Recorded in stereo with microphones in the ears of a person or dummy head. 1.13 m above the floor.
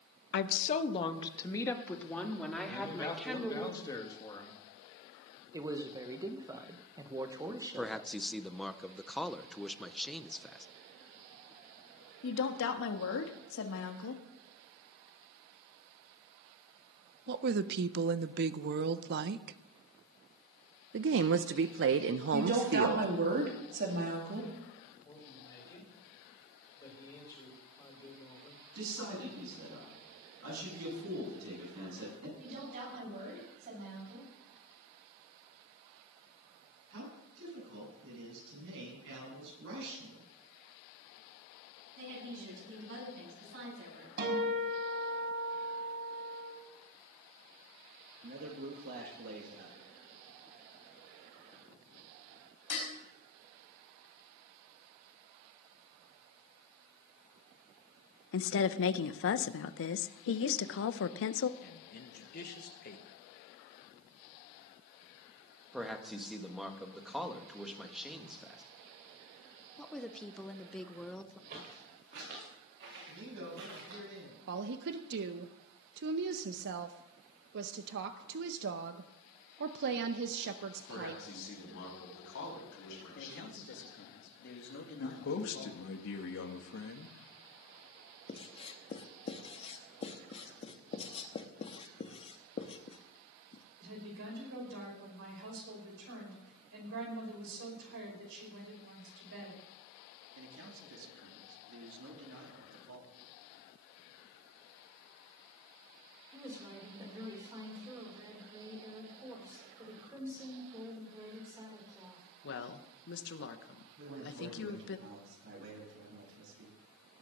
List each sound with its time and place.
0.3 s a woman speaking: 55° left (ahead or behind), 0.8 m; by 3.7 s 5° right (ahead or behind), 2.5 m
2.7 s a man speaking: 20° left (ahead or behind), 1.9 m
5.5 s a man speaking: 20° right (ahead or behind), 0.9 m
7.8 s a man speaking: centre (ahead or behind), 0.5 m
12.2 s a woman speaking: 75° left (ahead or behind), 1.4 m
17.3 s a woman speaking: 55° right (ahead or behind), 0.6 m
20.9 s a woman speaking: 60° right (ahead or behind), 0.5 m
22.3 s a woman speaking: 50° right (ahead or behind), 2.5 m
25.1 s a man speaking: 20° left (ahead or behind), 4.5 m
28.8 s a man speaking: 85° right, 8 m
32.4 s a woman speaking: 55° right (ahead or behind), 7.5 m
36.9 s a man speaking: 70° right (ahead or behind), 9.5 m
42.0 s a woman speaking: 65° right (ahead or behind), 9 m
44.2 s a guitar: 60° right (ahead or behind), 5 m
48.2 s a man speaking: 50° right (ahead or behind), 1.9 m
52.7 s dishes clattering: 35° left (ahead or behind), 4.5 m
58.3 s a woman speaking: 65° left (ahead or behind), 0.7 m
61.6 s a man speaking: 50° left (ahead or behind), 1.5 m
65.7 s a man speaking: 5° right (ahead or behind), 1.3 m
69.8 s a woman speaking: 5° left (ahead or behind), 0.7 m
71.5 s footsteps: 50° right (ahead or behind), 7.5 m; by 74.0 s 70° right (ahead or behind), 6.5 m
73.1 s a man speaking: 70° right (ahead or behind), 9 m
74.5 s a woman speaking: 60° right (ahead or behind), 0.7 m
80.9 s a man speaking: 75° left (ahead or behind), 6 m
83.2 s a man speaking: 60° left (ahead or behind), 2.5 m
85.0 s a man speaking: 65° left (ahead or behind), 1.5 m
88.3 s writing: 30° left (ahead or behind), 0.8 m
93.8 s a woman speaking: 75° right (ahead or behind), 5 m
100.3 s a man speaking: 70° right (ahead or behind), 2.5 m
106.3 s a woman speaking: 20° right (ahead or behind), 3 m
112.4 s a woman speaking: 55° left (ahead or behind), 1.1 m
114.0 s a man speaking: 70° right (ahead or behind), 8.5 m